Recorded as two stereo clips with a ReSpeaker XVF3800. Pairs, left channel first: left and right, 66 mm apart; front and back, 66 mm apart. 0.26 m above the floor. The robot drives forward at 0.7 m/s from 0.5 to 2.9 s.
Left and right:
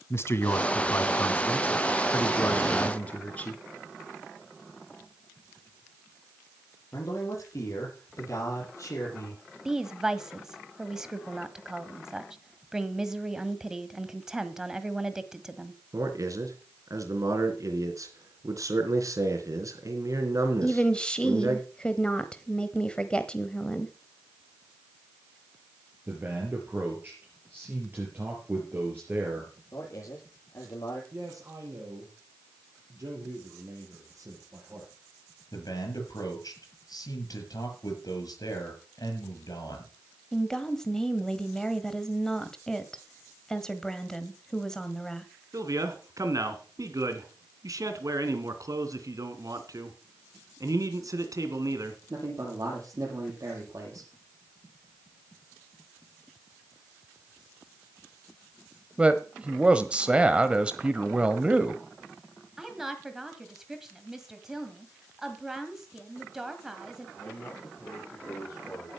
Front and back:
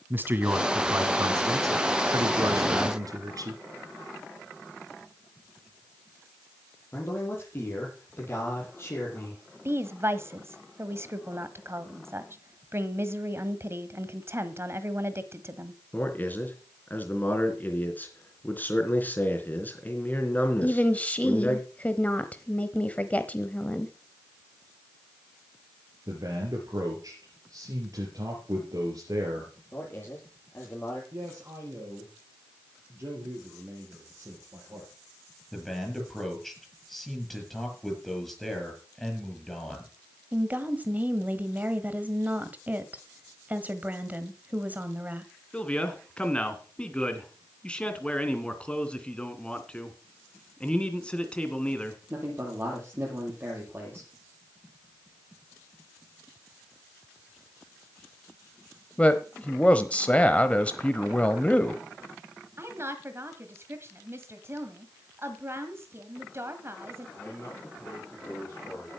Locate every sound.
0.1 s a man speaking: 125° left, 1.6 m; by 3.6 s 155° left, 3 m
6.9 s a man speaking: 50° left, 6.5 m
9.7 s a woman speaking: 165° right, 1.3 m
15.9 s a man speaking: 65° right, 3.5 m
20.6 s a woman speaking: 35° left, 0.9 m
26.1 s a man speaking: 150° right, 5 m
29.7 s a man speaking: 55° left, 8.5 m
31.1 s a man speaking: 130° right, 7 m
35.5 s a man speaking: 85° left, 7 m
40.3 s a woman speaking: 160° left, 1.6 m
45.5 s a man speaking: 75° right, 2.5 m
52.1 s a man speaking: 125° right, 7.5 m
59.0 s a man speaking: 40° right, 1.0 m
62.6 s a woman speaking: 170° right, 1.8 m
67.2 s a man speaking: 55° left, 5 m